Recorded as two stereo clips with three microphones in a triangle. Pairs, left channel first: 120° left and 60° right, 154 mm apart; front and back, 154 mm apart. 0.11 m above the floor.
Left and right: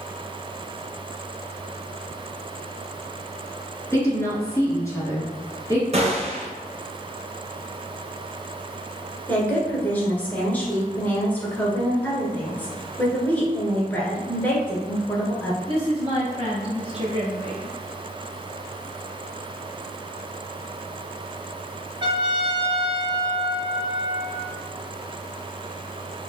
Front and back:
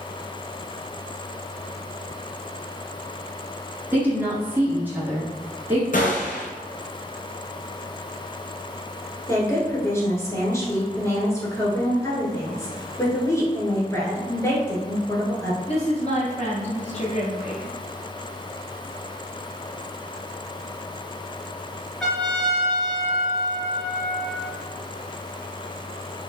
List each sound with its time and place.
3.9 s a woman speaking: 135° left, 1.4 m
5.9 s a gunshot: 15° right, 0.8 m
9.3 s a woman speaking: 50° left, 1.2 m
15.7 s a woman speaking: 25° right, 1.9 m
22.0 s a trumpet: 85° right, 0.9 m